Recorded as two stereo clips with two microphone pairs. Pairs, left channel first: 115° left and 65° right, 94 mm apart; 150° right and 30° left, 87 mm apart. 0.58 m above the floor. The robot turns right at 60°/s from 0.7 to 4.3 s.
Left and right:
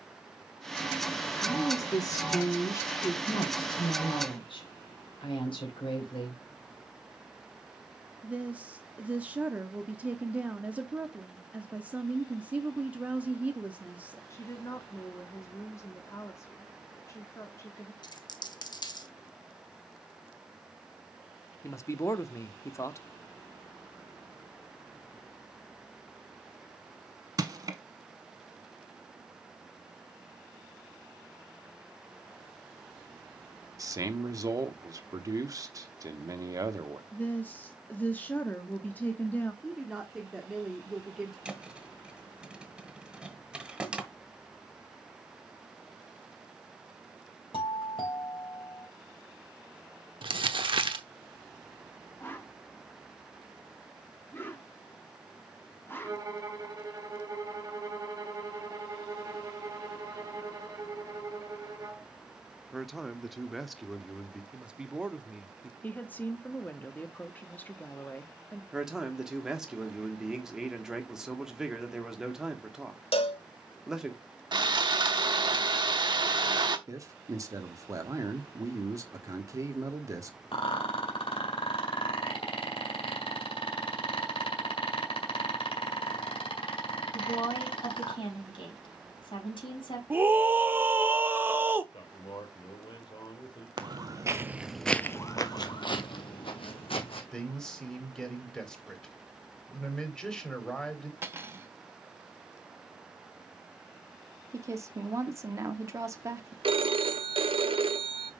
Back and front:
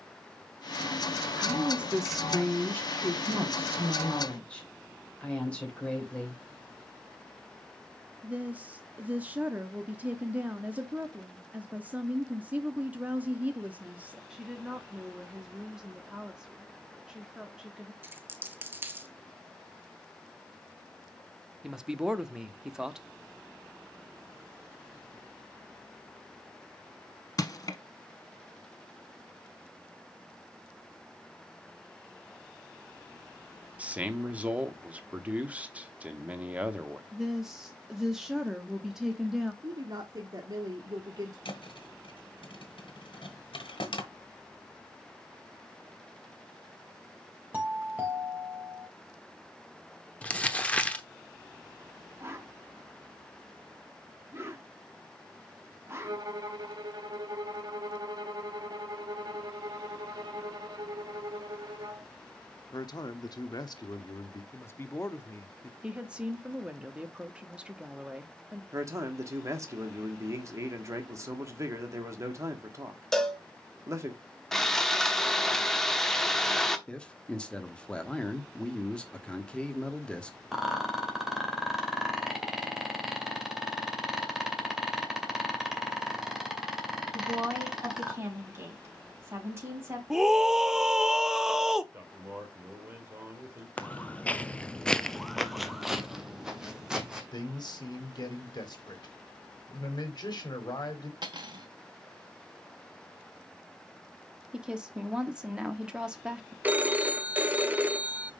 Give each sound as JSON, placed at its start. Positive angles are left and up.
{"t": 1.4, "sound": "a woman speaking", "azimuth_deg": 70, "distance_m": 1.0}
{"t": 3.3, "sound": "a woman speaking", "azimuth_deg": 70, "distance_m": 3.0}
{"t": 8.2, "sound": "a woman speaking", "azimuth_deg": -15, "distance_m": 0.7}
{"t": 14.3, "sound": "a woman speaking", "azimuth_deg": 105, "distance_m": 1.3}
{"t": 18.0, "sound": "a dropped coin", "azimuth_deg": 90, "distance_m": 0.8}
{"t": 21.6, "sound": "a man speaking", "azimuth_deg": 110, "distance_m": 0.7}
{"t": 27.4, "sound": "crushing", "azimuth_deg": -110, "distance_m": 1.0}
{"t": 33.8, "sound": "a man speaking", "azimuth_deg": -40, "distance_m": 0.9}
{"t": 37.1, "sound": "a woman speaking", "azimuth_deg": 105, "distance_m": 1.0}
{"t": 39.6, "sound": "a woman speaking", "azimuth_deg": 20, "distance_m": 1.3}
{"t": 41.5, "sound": "a thud", "azimuth_deg": -145, "distance_m": 1.7}
{"t": 47.5, "sound": "a doorbell", "azimuth_deg": 95, "distance_m": 3.5}
{"t": 50.2, "sound": "crumpling", "azimuth_deg": -80, "distance_m": 0.9}
{"t": 52.2, "sound": "a whoosh", "azimuth_deg": 65, "distance_m": 1.1}
{"t": 56.0, "sound": "a violin", "azimuth_deg": -10, "distance_m": 1.4}
{"t": 62.7, "sound": "a man speaking", "azimuth_deg": -155, "distance_m": 0.9}
{"t": 64.5, "sound": "a man speaking", "azimuth_deg": -135, "distance_m": 0.7}
{"t": 65.8, "sound": "a woman speaking", "azimuth_deg": 90, "distance_m": 0.9}
{"t": 68.7, "sound": "a man speaking", "azimuth_deg": 15, "distance_m": 1.4}
{"t": 73.1, "sound": "a cowbell", "azimuth_deg": 125, "distance_m": 1.0}
{"t": 74.5, "sound": "sawing", "azimuth_deg": -70, "distance_m": 1.0}
{"t": 76.9, "sound": "a man speaking", "azimuth_deg": -85, "distance_m": 1.1}
{"t": 80.5, "sound": "a rattle", "azimuth_deg": 115, "distance_m": 2.0}
{"t": 87.1, "sound": "a woman speaking", "azimuth_deg": 90, "distance_m": 4.0}
{"t": 90.1, "sound": "a scream", "azimuth_deg": -55, "distance_m": 0.7}
{"t": 91.9, "sound": "a man speaking", "azimuth_deg": 90, "distance_m": 2.0}
{"t": 93.8, "sound": "footsteps", "azimuth_deg": -85, "distance_m": 0.8}
{"t": 97.3, "sound": "a man speaking", "azimuth_deg": -165, "distance_m": 2.0}
{"t": 101.2, "sound": "cutlery clinking", "azimuth_deg": 0, "distance_m": 0.9}
{"t": 104.5, "sound": "a woman speaking", "azimuth_deg": -45, "distance_m": 1.0}
{"t": 106.6, "sound": "a phone ringing", "azimuth_deg": -45, "distance_m": 0.6}